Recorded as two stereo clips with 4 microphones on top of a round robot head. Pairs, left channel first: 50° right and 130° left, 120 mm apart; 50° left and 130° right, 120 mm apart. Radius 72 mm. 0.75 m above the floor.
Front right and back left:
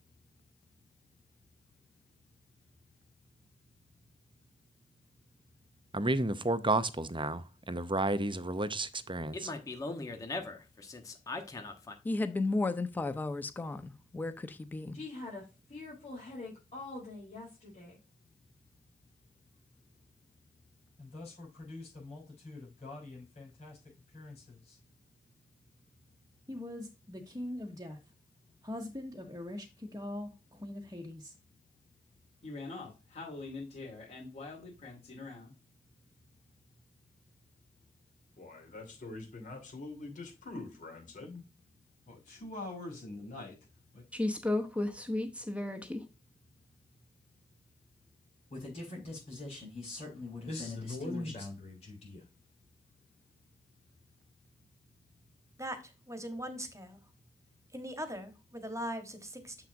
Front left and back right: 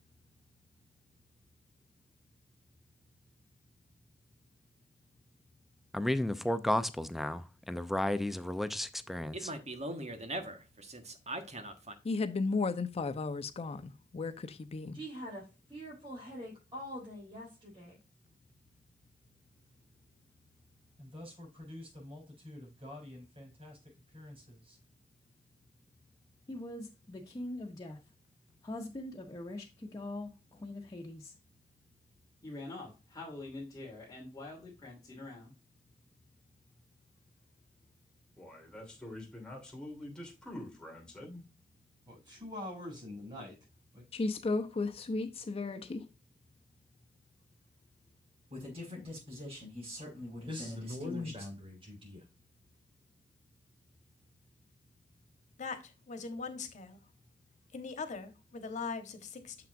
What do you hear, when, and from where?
5.9 s a man speaking: 140° left, 0.5 m
9.3 s a man speaking: 110° right, 1.3 m
12.1 s a woman speaking: 25° left, 0.7 m
14.9 s a woman speaking: 80° right, 4.5 m
21.0 s a man speaking: 90° right, 5.5 m
26.5 s a woman speaking: 90° left, 1.0 m
32.4 s a man speaking: 15° right, 2.5 m
38.4 s a man speaking: 35° right, 2.5 m
42.1 s a man speaking: 75° right, 6 m
44.1 s a woman speaking: 55° left, 0.8 m
48.5 s a man speaking: 90° right, 5 m
50.5 s a man speaking: 85° right, 3.5 m
55.6 s a woman speaking: 65° left, 1.1 m